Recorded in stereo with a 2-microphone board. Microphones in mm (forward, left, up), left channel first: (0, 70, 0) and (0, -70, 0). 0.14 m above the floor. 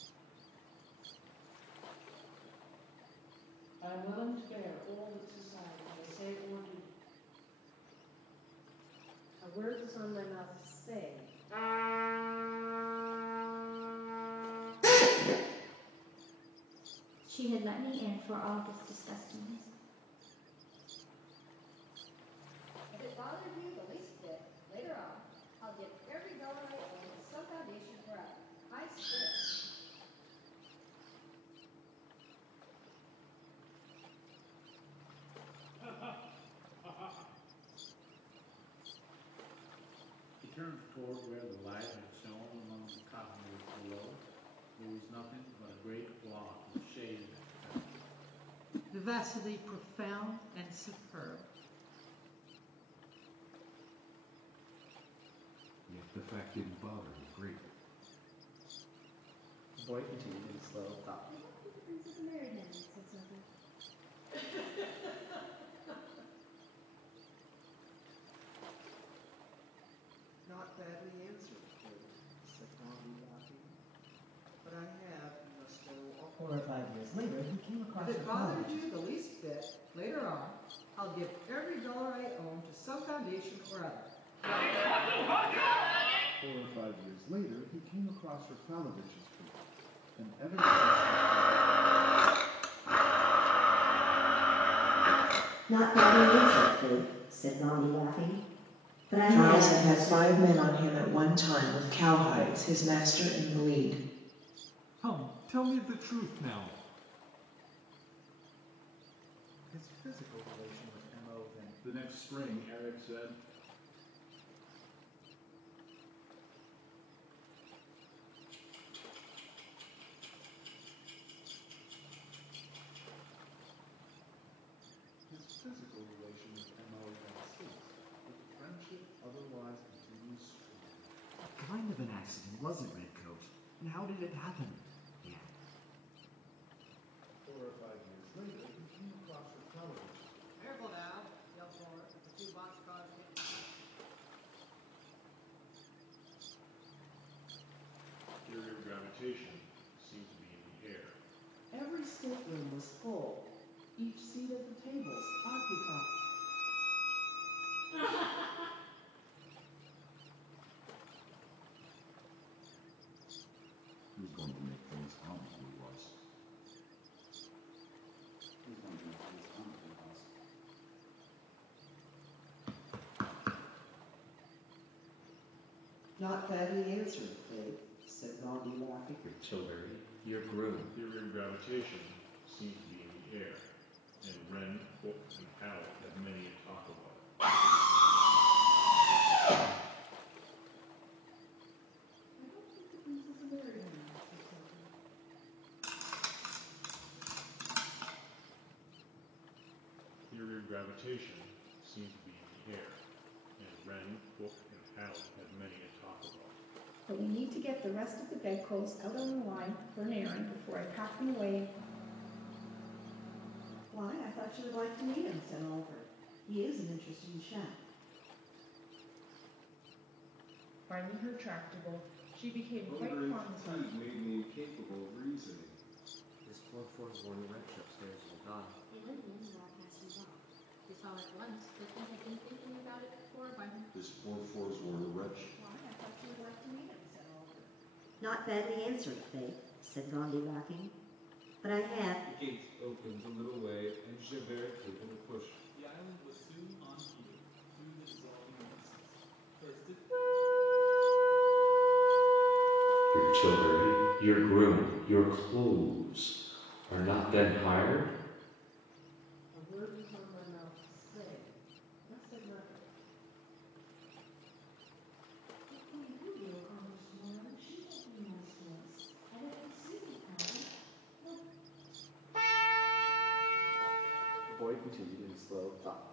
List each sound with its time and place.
3.8 s a woman speaking: 70° left (ahead or behind), 4 m
9.4 s a woman speaking: 5° right (ahead or behind), 4 m
11.5 s a trumpet: 15° left (ahead or behind), 2.5 m
14.8 s a drill: 25° left (ahead or behind), 2 m
17.3 s a woman speaking: 35° right (ahead or behind), 2 m
22.9 s a woman speaking: 25° left (ahead or behind), 4.5 m
29.0 s a bird: 5° right (ahead or behind), 1.8 m
35.8 s laughter: 5° left (ahead or behind), 2.5 m
40.4 s a man speaking: 15° left (ahead or behind), 2.5 m
46.7 s a whoosh: 30° left (ahead or behind), 0.6 m
48.9 s a man speaking: 5° right (ahead or behind), 1.1 m
55.9 s a man speaking: 20° right (ahead or behind), 1.0 m
59.8 s a man speaking: 25° right (ahead or behind), 2 m
61.3 s a woman speaking: 60° right (ahead or behind), 2 m
64.3 s a giggle: 35° left (ahead or behind), 4.5 m
70.5 s a woman speaking: 20° right (ahead or behind), 2.5 m
76.4 s a man speaking: 65° right (ahead or behind), 2.5 m
78.0 s a woman speaking: 15° left (ahead or behind), 1.4 m
84.4 s a shout: 10° left (ahead or behind), 1.2 m
86.4 s a man speaking: 40° right (ahead or behind), 2 m
90.6 s a blender: 10° left (ahead or behind), 0.8 m
95.7 s a woman speaking: 55° left (ahead or behind), 2.5 m
99.3 s a woman speaking: 30° right (ahead or behind), 4.5 m
105.0 s a man speaking: 20° right (ahead or behind), 1.1 m
109.7 s a man speaking: 20° right (ahead or behind), 1.5 m
111.8 s a man speaking: 15° right (ahead or behind), 1.5 m
118.5 s ticking: 40° right (ahead or behind), 1.9 m
125.3 s a man speaking: 30° right (ahead or behind), 3 m
131.4 s a man speaking: 15° left (ahead or behind), 1.1 m
137.5 s a man speaking: 40° left (ahead or behind), 3 m
140.6 s a man speaking: 25° left (ahead or behind), 1.2 m
143.4 s tearing paper: 70° left (ahead or behind), 3.5 m
148.5 s a man speaking: 15° left (ahead or behind), 1.7 m
151.7 s a woman speaking: 30° left (ahead or behind), 2 m
155.0 s a violin: 75° left (ahead or behind), 3.5 m
157.9 s laughter: 50° left (ahead or behind), 1.7 m
164.2 s a man speaking: 20° left (ahead or behind), 1.5 m
168.7 s a man speaking: 65° left (ahead or behind), 3.5 m
172.7 s knocking: 30° right (ahead or behind), 0.9 m
176.2 s a woman speaking: 55° left (ahead or behind), 4 m
179.2 s a man speaking: 35° left (ahead or behind), 2 m
180.9 s a man speaking: 35° left (ahead or behind), 2 m
187.4 s a scream: 70° left (ahead or behind), 3.5 m
192.4 s a woman speaking: 45° left (ahead or behind), 1.9 m
195.8 s cutlery clinking: 20° right (ahead or behind), 0.9 m
200.3 s a man speaking: 40° right (ahead or behind), 1.3 m
207.1 s a woman speaking: 5° right (ahead or behind), 2.5 m
211.8 s a microwave: 35° left (ahead or behind), 2 m
213.9 s a woman speaking: 15° left (ahead or behind), 2.5 m
220.9 s a woman speaking: 10° right (ahead or behind), 2.5 m
222.9 s a man speaking: 30° left (ahead or behind), 1.9 m
226.5 s a man speaking: 20° right (ahead or behind), 1.1 m
228.9 s a woman speaking: 40° right (ahead or behind), 2.5 m
230.9 s a woman speaking: 25° right (ahead or behind), 1.6 m
233.9 s a man speaking: 50° left (ahead or behind), 2 m
235.6 s a woman speaking: 20° right (ahead or behind), 4.5 m
238.2 s a woman speaking: 10° right (ahead or behind), 1.5 m
242.2 s a man speaking: 45° right (ahead or behind), 3.5 m
245.7 s a man speaking: 55° left (ahead or behind), 3 m
250.1 s a flute: 20° right (ahead or behind), 2.5 m
253.1 s a man speaking: 70° left (ahead or behind), 4.5 m
259.5 s a woman speaking: 75° left (ahead or behind), 4 m
265.7 s a woman speaking: 65° left (ahead or behind), 5.5 m
270.4 s a dropped coin: 55° left (ahead or behind), 0.7 m
272.3 s a trumpet: 60° right (ahead or behind), 1.5 m
274.5 s a man speaking: 30° right (ahead or behind), 4 m